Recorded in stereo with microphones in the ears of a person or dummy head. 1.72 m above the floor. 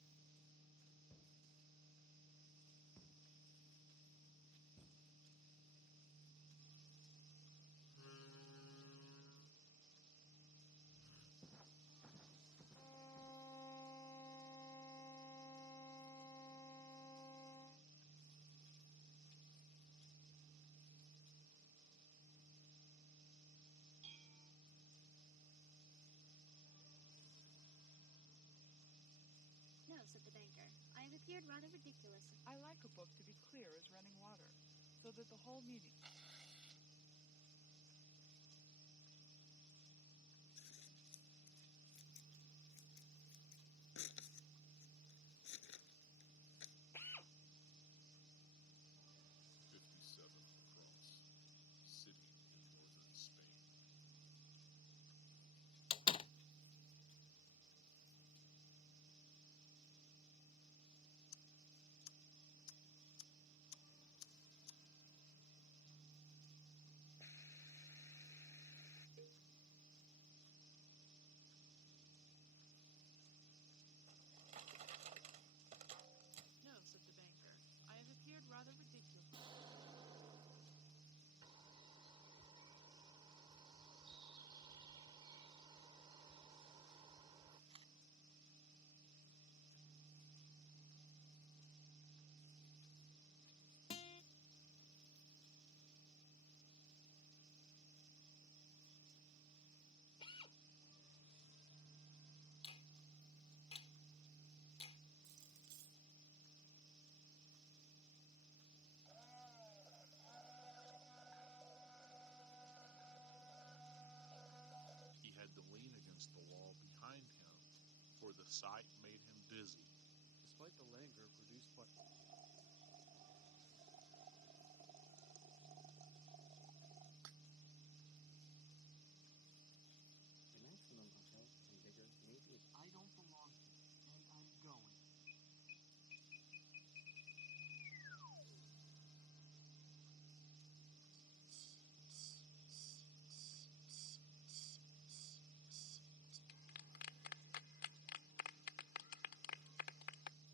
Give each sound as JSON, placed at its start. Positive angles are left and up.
{"t": 1.1, "sound": "a thud", "side_deg": 15}
{"t": 7.9, "sound": "a door slam", "side_deg": 75}
{"t": 11.4, "sound": "footsteps", "side_deg": 5}
{"t": 12.8, "sound": "a violin", "side_deg": 20}
{"t": 24.0, "sound": "dishes clattering", "side_deg": -35}
{"t": 29.9, "sound": "a woman speaking", "side_deg": -50}
{"t": 32.5, "sound": "a woman speaking", "side_deg": 5}
{"t": 36.0, "sound": "tearing paper", "side_deg": -5}
{"t": 40.6, "sound": "scissors", "side_deg": 65}
{"t": 46.9, "sound": "a drill", "side_deg": 15}
{"t": 49.7, "sound": "a man speaking", "side_deg": 75}
{"t": 55.9, "sound": "a door slam", "side_deg": 25}
{"t": 61.3, "sound": "ticking", "side_deg": 70}
{"t": 67.2, "sound": "a hiss", "side_deg": 15}
{"t": 69.2, "sound": "a cowbell", "side_deg": -30}
{"t": 74.1, "sound": "a drawer", "side_deg": -40}
{"t": 76.6, "sound": "a woman speaking", "side_deg": -80}
{"t": 79.3, "sound": "an explosion", "side_deg": -25}
{"t": 81.4, "sound": "a bird", "side_deg": -25}
{"t": 87.7, "sound": "a camera shutter", "side_deg": -25}
{"t": 93.9, "sound": "a guitar", "side_deg": 30}
{"t": 100.2, "sound": "a drill", "side_deg": 30}
{"t": 102.6, "sound": "a finger snap", "side_deg": 30}
{"t": 105.2, "sound": "keys jangling", "side_deg": -80}
{"t": 109.0, "sound": "a blender", "side_deg": 5}
{"t": 115.2, "sound": "a man speaking", "side_deg": -90}
{"t": 120.4, "sound": "a man speaking", "side_deg": -25}
{"t": 122.0, "sound": "boiling", "side_deg": -35}
{"t": 127.2, "sound": "breaking glass", "side_deg": -70}
{"t": 130.5, "sound": "a man speaking", "side_deg": 40}
{"t": 132.7, "sound": "a man speaking", "side_deg": -25}
{"t": 135.3, "sound": "an alarm", "side_deg": 80}
{"t": 141.1, "sound": "a hiss", "side_deg": -65}
{"t": 146.5, "sound": "a clap", "side_deg": 55}